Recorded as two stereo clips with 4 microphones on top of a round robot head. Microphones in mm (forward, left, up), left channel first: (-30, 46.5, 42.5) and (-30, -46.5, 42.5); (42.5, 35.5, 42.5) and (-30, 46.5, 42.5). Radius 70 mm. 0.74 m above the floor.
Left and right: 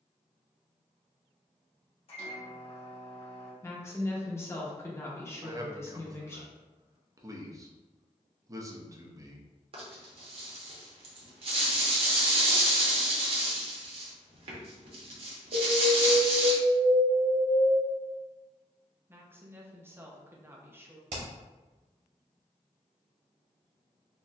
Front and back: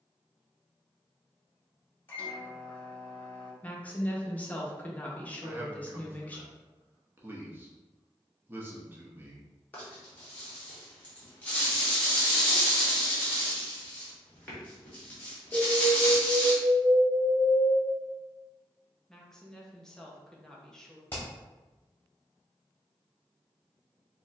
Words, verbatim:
Maxineff himself could not be sure of this new mixture. Please, listen to me. Maxineff himself could not be sure.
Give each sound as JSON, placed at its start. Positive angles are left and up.
{"t": 2.1, "sound": "a microwave", "azimuth_deg": 55, "distance_m": 1.5}
{"t": 3.6, "sound": "a woman speaking", "azimuth_deg": 45, "distance_m": 0.8}
{"t": 5.4, "sound": "a man speaking", "azimuth_deg": -135, "distance_m": 0.7}
{"t": 9.7, "sound": "a rattle", "azimuth_deg": -80, "distance_m": 0.9}
{"t": 15.5, "sound": "an alarm", "azimuth_deg": -115, "distance_m": 1.5}
{"t": 19.1, "sound": "a woman speaking", "azimuth_deg": -80, "distance_m": 0.7}
{"t": 21.1, "sound": "hammering", "azimuth_deg": -80, "distance_m": 0.7}